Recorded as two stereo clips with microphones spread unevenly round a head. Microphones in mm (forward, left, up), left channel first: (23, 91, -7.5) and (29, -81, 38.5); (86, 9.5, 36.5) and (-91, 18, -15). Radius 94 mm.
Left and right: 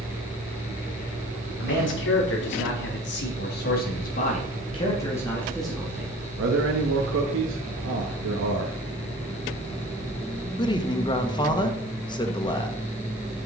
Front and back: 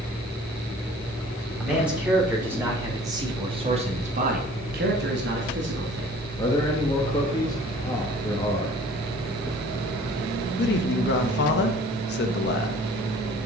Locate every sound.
1.6 s a man speaking: 90° left, 3.5 m; by 6.2 s 170° right, 2.5 m
6.4 s a man speaking: 75° right, 1.4 m
10.6 s a man speaking: 30° left, 1.3 m